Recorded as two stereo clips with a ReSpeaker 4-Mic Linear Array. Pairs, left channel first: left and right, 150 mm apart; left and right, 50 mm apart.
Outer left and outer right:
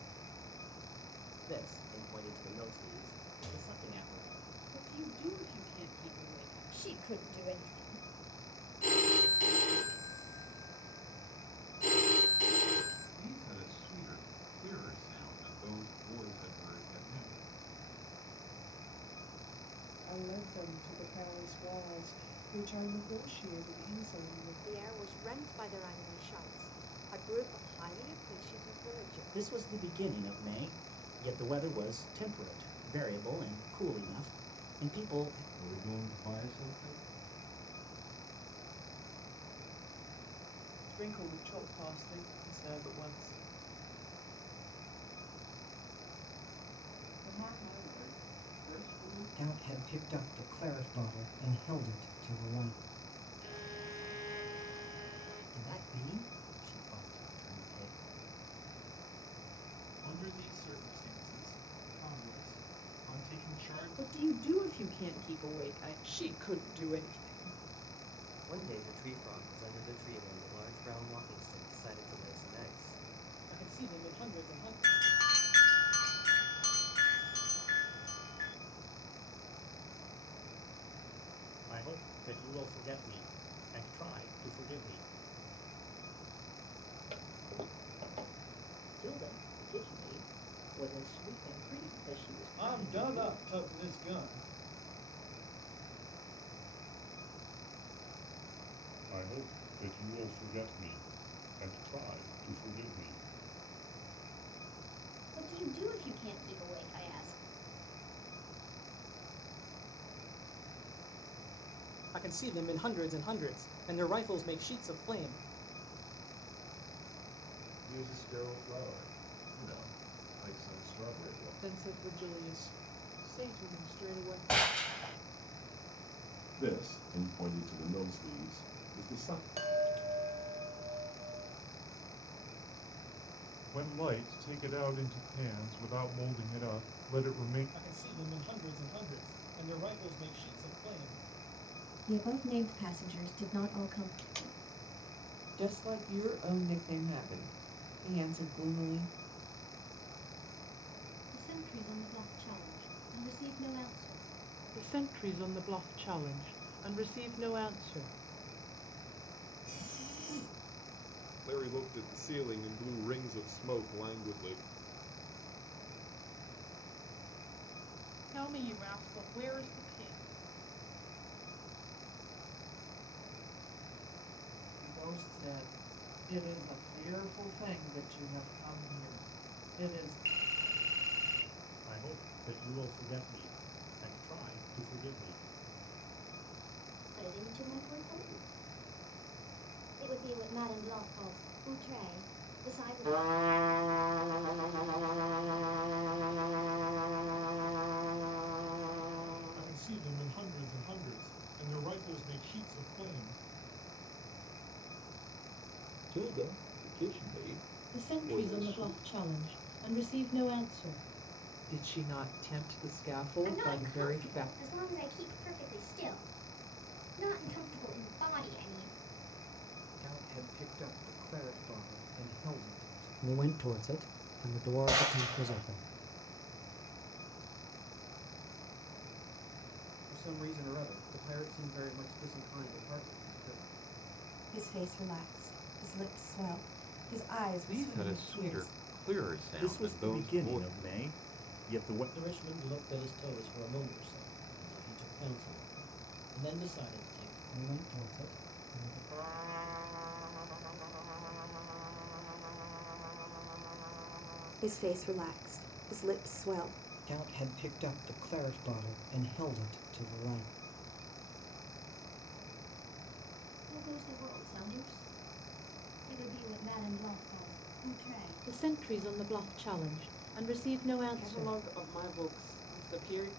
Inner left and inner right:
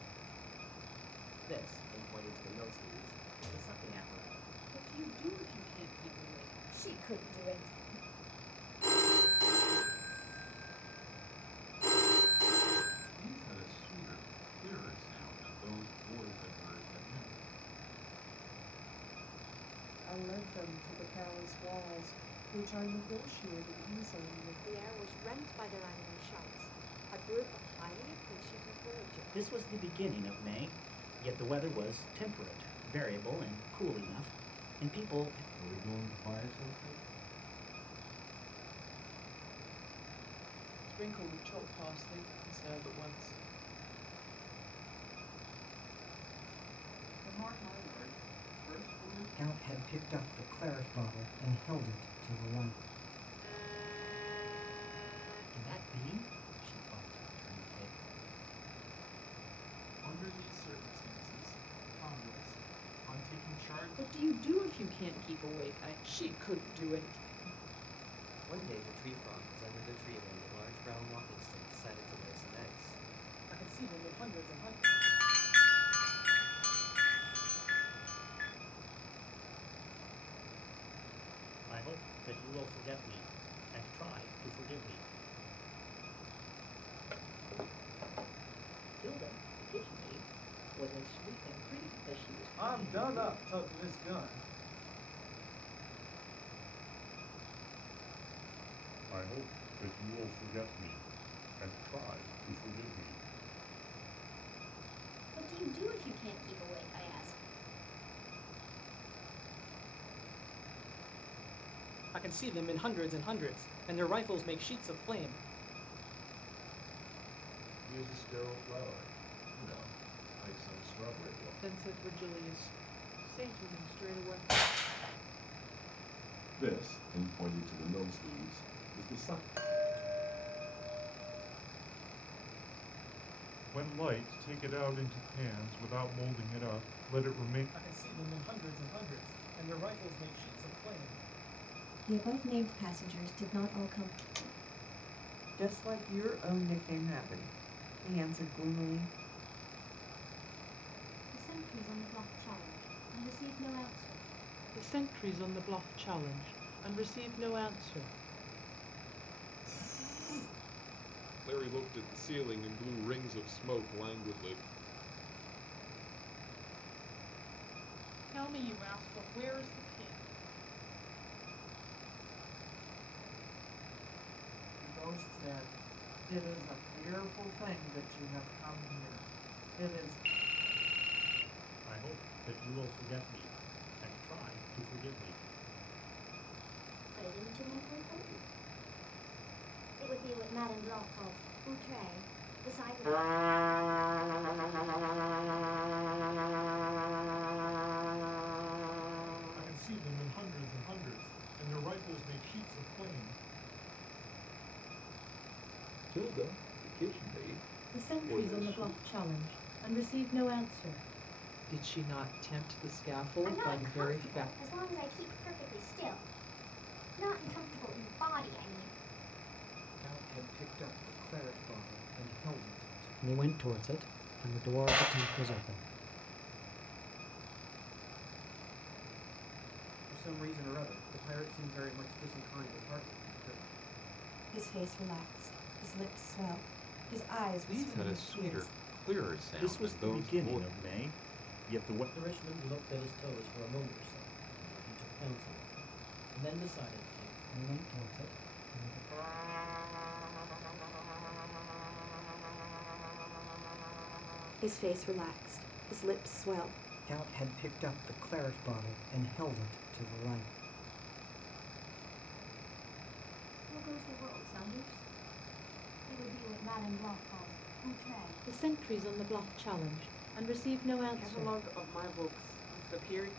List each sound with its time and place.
1.5 s a man speaking: 25° left (ahead or behind), 1.6 m; by 4.4 s 45° right (ahead or behind), 1.9 m
3.4 s a rattle: centre (ahead or behind), 1.0 m
4.7 s a woman speaking: 10° left (ahead or behind), 3 m
6.7 s a woman speaking: 60° left (ahead or behind), 1.4 m
8.8 s a phone ringing: 70° left (ahead or behind), 1.7 m
13.2 s a man speaking: 5° right (ahead or behind), 3 m
20.1 s a woman speaking: 55° left (ahead or behind), 1.8 m
24.6 s a woman speaking: 5° right (ahead or behind), 1.0 m
29.3 s a man speaking: 25° right (ahead or behind), 1.2 m
35.5 s a man speaking: 30° left (ahead or behind), 3 m
40.9 s a woman speaking: 15° left (ahead or behind), 1.8 m
47.2 s a woman speaking: 65° left (ahead or behind), 3 m
49.4 s a man speaking: 45° left (ahead or behind), 2.5 m
53.4 s a violin: 65° left (ahead or behind), 2.5 m
55.5 s a man speaking: 20° left (ahead or behind), 1.2 m
60.0 s a man speaking: 65° left (ahead or behind), 3 m
64.0 s a woman speaking: 15° left (ahead or behind), 1.3 m
66.0 s a woman speaking: 5° right (ahead or behind), 1.4 m
68.5 s a man speaking: 15° right (ahead or behind), 1.6 m
73.5 s a man speaking: 50° left (ahead or behind), 1.2 m
74.8 s a doorbell: 25° left (ahead or behind), 1.3 m
81.7 s a man speaking: 15° left (ahead or behind), 1.7 m
87.1 s a toilet flushing: 45° right (ahead or behind), 1.7 m
89.0 s a man speaking: 20° left (ahead or behind), 1.1 m
92.6 s a man speaking: 60° right (ahead or behind), 1.8 m
99.1 s a man speaking: 50° right (ahead or behind), 1.4 m
105.4 s a woman speaking: 10° right (ahead or behind), 3 m
112.1 s a man speaking: 25° left (ahead or behind), 0.9 m
117.9 s a man speaking: 20° right (ahead or behind), 2.5 m
121.6 s a woman speaking: 25° right (ahead or behind), 1.4 m
124.5 s a gunshot: 5° left (ahead or behind), 1.9 m
126.6 s a man speaking: 20° left (ahead or behind), 2.5 m
129.6 s a chime: 50° right (ahead or behind), 0.8 m
133.7 s a man speaking: 25° left (ahead or behind), 1.4 m
137.7 s a man speaking: 45° right (ahead or behind), 2.0 m
142.1 s a woman speaking: 10° left (ahead or behind), 3.5 m
144.2 s tape being pulled: 5° left (ahead or behind), 1.8 m
145.6 s a woman speaking: 40° right (ahead or behind), 1.4 m
151.3 s a woman speaking: 70° left (ahead or behind), 3 m
154.8 s a woman speaking: 10° right (ahead or behind), 1.0 m
159.7 s a zipper: 65° left (ahead or behind), 3 m
161.4 s a man speaking: 20° left (ahead or behind), 0.8 m
168.3 s a woman speaking: 10° left (ahead or behind), 1.9 m
174.8 s a woman speaking: 50° right (ahead or behind), 2.5 m
180.2 s a phone ringing: 20° right (ahead or behind), 1.0 m
181.9 s a man speaking: 25° left (ahead or behind), 1.8 m
187.2 s a woman speaking: centre (ahead or behind), 3.5 m
190.0 s a woman speaking: 30° right (ahead or behind), 1.1 m
193.0 s a trumpet: 30° right (ahead or behind), 2.5 m
199.6 s a man speaking: 35° right (ahead or behind), 3 m
206.1 s a man speaking: 35° right (ahead or behind), 0.9 m
207.9 s a woman speaking: 45° left (ahead or behind), 2 m
211.7 s a woman speaking: 15° left (ahead or behind), 1.1 m
213.4 s a woman speaking: 70° left (ahead or behind), 3.5 m
220.0 s a man speaking: 15° right (ahead or behind), 1.2 m
223.2 s a man speaking: 20° left (ahead or behind), 0.8 m
224.9 s a gunshot: 25° right (ahead or behind), 1.3 m
230.1 s a man speaking: 30° right (ahead or behind), 1.3 m
234.5 s a woman speaking: 10° left (ahead or behind), 3 m
237.7 s a man speaking: 10° right (ahead or behind), 0.8 m
239.6 s a man speaking: 15° left (ahead or behind), 0.8 m
242.2 s a man speaking: 35° left (ahead or behind), 1.8 m
247.5 s a man speaking: 25° left (ahead or behind), 3 m
249.1 s a trumpet: 25° right (ahead or behind), 1.3 m
254.6 s a woman speaking: 20° right (ahead or behind), 0.8 m
257.1 s a man speaking: 45° left (ahead or behind), 1.1 m
263.7 s a woman speaking: 40° right (ahead or behind), 2.5 m
266.1 s a woman speaking: 70° left (ahead or behind), 3.5 m
268.5 s a woman speaking: centre (ahead or behind), 0.9 m
271.2 s a woman speaking: 35° left (ahead or behind), 1.5 m